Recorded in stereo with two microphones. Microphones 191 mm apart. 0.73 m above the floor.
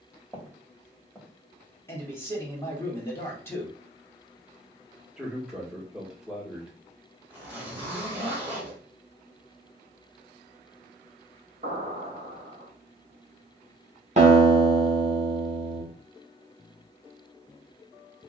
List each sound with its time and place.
0.3 s footsteps: 10° right (ahead or behind), 2.5 m
1.9 s a man speaking: 15° left (ahead or behind), 1.7 m
5.2 s a man speaking: 5° right (ahead or behind), 1.5 m
7.3 s a zipper: 10° right (ahead or behind), 2.5 m
11.6 s an explosion: 45° right (ahead or behind), 1.5 m
14.2 s a guitar: 40° right (ahead or behind), 1.4 m